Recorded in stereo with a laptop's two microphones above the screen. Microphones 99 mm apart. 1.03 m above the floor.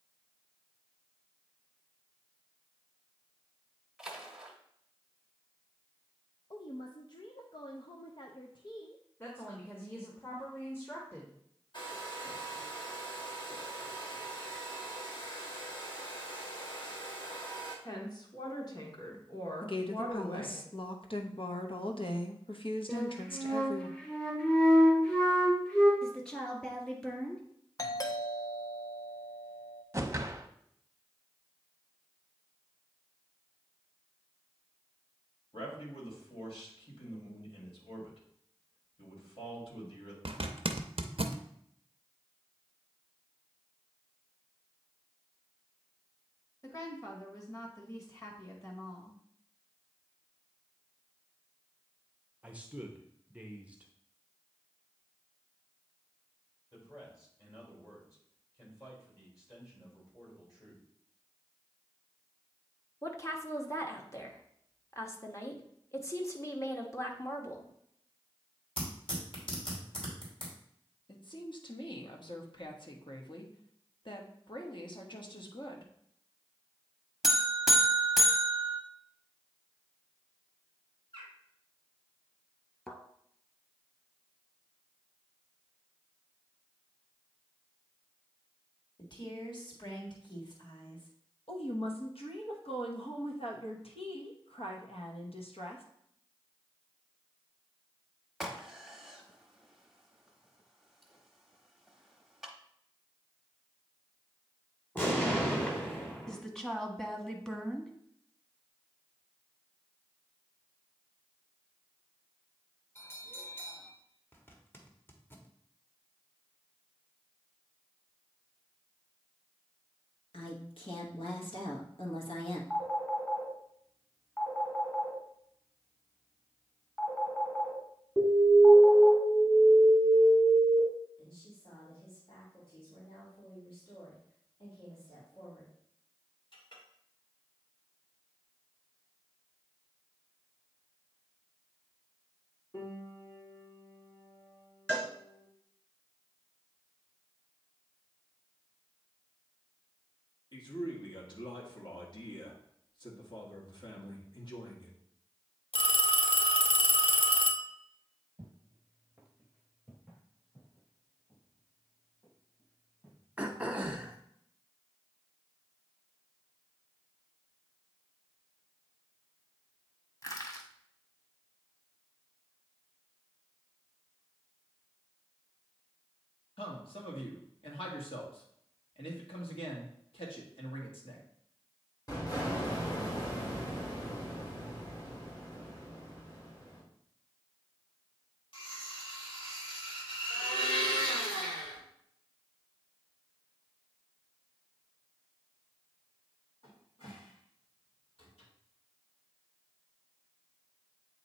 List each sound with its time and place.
4.0 s a splash: 5° right (ahead or behind), 0.9 m
6.5 s a woman speaking: 50° left (ahead or behind), 0.5 m
9.2 s a woman speaking: 25° left (ahead or behind), 1.4 m
11.7 s a hair dryer: 55° left (ahead or behind), 1.6 m
17.9 s a woman speaking: 45° left (ahead or behind), 1.3 m
19.6 s a woman speaking: 60° left (ahead or behind), 0.9 m
22.9 s a flute: 15° left (ahead or behind), 2.5 m
26.0 s a woman speaking: 10° left (ahead or behind), 2 m
27.8 s a doorbell: 35° left (ahead or behind), 0.8 m
29.9 s a whoosh: 30° right (ahead or behind), 0.7 m
35.5 s a man speaking: 70° left (ahead or behind), 2.5 m
40.2 s a zipper: 70° right (ahead or behind), 0.5 m
46.6 s a woman speaking: 35° left (ahead or behind), 1.3 m
52.4 s a man speaking: 15° right (ahead or behind), 0.7 m
56.7 s a man speaking: 40° left (ahead or behind), 4 m
63.0 s a woman speaking: 30° left (ahead or behind), 1.2 m
68.8 s tearing paper: 65° left (ahead or behind), 3 m
71.1 s a woman speaking: 55° left (ahead or behind), 1.3 m
77.2 s a buzzer: 5° right (ahead or behind), 0.9 m
81.1 s a bird: 65° left (ahead or behind), 1.7 m
82.9 s a thud: 5° left (ahead or behind), 1.7 m
89.0 s a woman speaking: 50° left (ahead or behind), 1.6 m
91.5 s a woman speaking: 75° left (ahead or behind), 1.2 m
98.4 s a crack: centre (ahead or behind), 0.9 m
105.0 s an explosion: 20° left (ahead or behind), 2 m
106.3 s a woman speaking: 5° left (ahead or behind), 1.4 m
113.0 s a bell: 25° left (ahead or behind), 1.4 m
114.3 s a zipper: 25° left (ahead or behind), 1.1 m
120.3 s a woman speaking: 65° left (ahead or behind), 1.5 m
122.7 s a phone ringing: 25° left (ahead or behind), 3 m
128.2 s an alarm: 25° left (ahead or behind), 3 m
131.2 s a woman speaking: 60° left (ahead or behind), 3 m
136.5 s a clink: 60° left (ahead or behind), 1.5 m
142.7 s a piano: 45° left (ahead or behind), 2 m
144.9 s a cowbell: 10° left (ahead or behind), 2 m
150.5 s a man speaking: 50° left (ahead or behind), 1.9 m
155.7 s a phone ringing: 70° left (ahead or behind), 0.7 m
158.4 s footsteps: 35° right (ahead or behind), 1.2 m; by 163.2 s 30° left (ahead or behind), 4.5 m
163.4 s throat clearing: 15° right (ahead or behind), 0.8 m
170.2 s crushing: 40° left (ahead or behind), 1.5 m
176.6 s a man speaking: 70° left (ahead or behind), 1.6 m
182.1 s an explosion: 40° left (ahead or behind), 2 m
188.5 s cutlery clinking: 60° left (ahead or behind), 1.5 m
190.3 s a blender: 75° left (ahead or behind), 1.7 m
196.6 s a cupboard door: 75° left (ahead or behind), 2 m